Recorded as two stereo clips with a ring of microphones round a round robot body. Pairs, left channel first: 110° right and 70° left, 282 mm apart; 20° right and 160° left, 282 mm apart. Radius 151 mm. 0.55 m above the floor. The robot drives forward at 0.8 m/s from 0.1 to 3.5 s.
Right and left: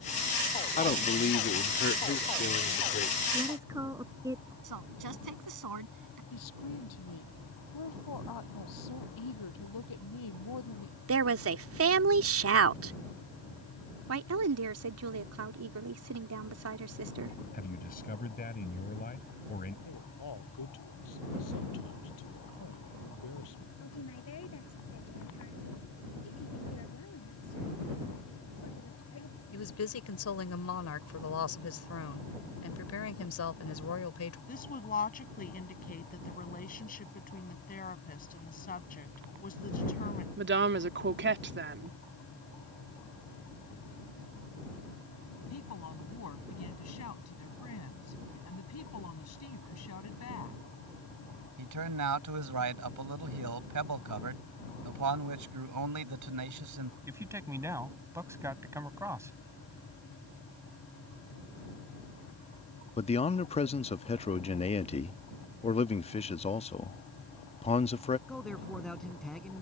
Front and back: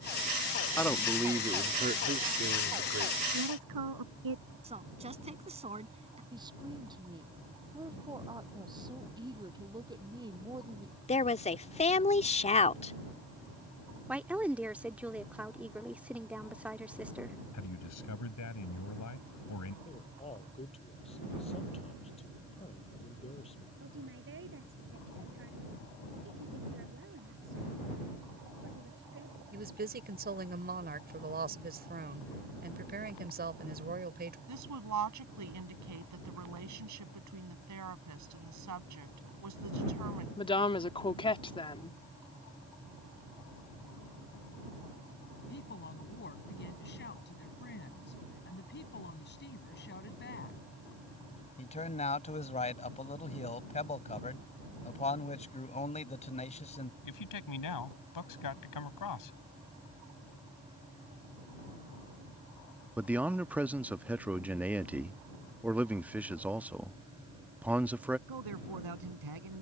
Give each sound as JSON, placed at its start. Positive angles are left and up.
{"t": 0.8, "sound": "a man speaking", "azimuth_deg": -90}
{"t": 3.3, "sound": "a woman speaking", "azimuth_deg": 145}
{"t": 4.6, "sound": "a woman speaking", "azimuth_deg": 90}
{"t": 6.3, "sound": "a woman speaking", "azimuth_deg": -125}
{"t": 11.1, "sound": "a woman speaking", "azimuth_deg": 40}
{"t": 14.1, "sound": "a woman speaking", "azimuth_deg": 75}
{"t": 17.5, "sound": "a man speaking", "azimuth_deg": -50}
{"t": 19.9, "sound": "a man speaking", "azimuth_deg": -95}
{"t": 23.8, "sound": "a woman speaking", "azimuth_deg": -155}
{"t": 29.5, "sound": "a woman speaking", "azimuth_deg": -145}
{"t": 34.5, "sound": "a woman speaking", "azimuth_deg": -175}
{"t": 40.4, "sound": "a woman speaking", "azimuth_deg": 40}
{"t": 45.5, "sound": "a woman speaking", "azimuth_deg": -75}
{"t": 51.6, "sound": "a man speaking", "azimuth_deg": 45}
{"t": 57.0, "sound": "a man speaking", "azimuth_deg": -15}
{"t": 63.0, "sound": "a man speaking", "azimuth_deg": -125}
{"t": 68.3, "sound": "a man speaking", "azimuth_deg": 160}